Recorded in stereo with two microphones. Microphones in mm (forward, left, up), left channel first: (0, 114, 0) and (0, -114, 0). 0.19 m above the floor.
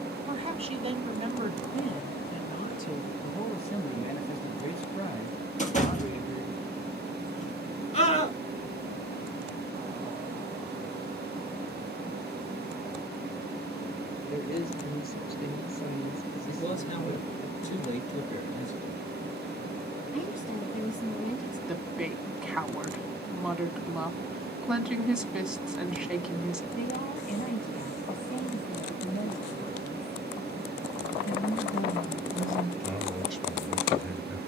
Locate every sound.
0.3 s a woman speaking: 25° right (ahead or behind), 1.7 m
1.7 s a woman speaking: 35° left (ahead or behind), 3 m
3.2 s a man speaking: 30° left (ahead or behind), 1.8 m
5.6 s a door slam: 30° left (ahead or behind), 3.5 m
7.9 s a scream: 25° left (ahead or behind), 3 m
14.3 s a woman speaking: 40° left (ahead or behind), 3 m
16.5 s a man speaking: 30° left (ahead or behind), 3 m
20.1 s a woman speaking: 35° left (ahead or behind), 5 m
21.7 s a woman speaking: 5° right (ahead or behind), 1.4 m
26.8 s a woman speaking: 40° left (ahead or behind), 1.8 m
31.2 s a woman speaking: 60° left (ahead or behind), 3.5 m
32.8 s a man speaking: centre (ahead or behind), 3 m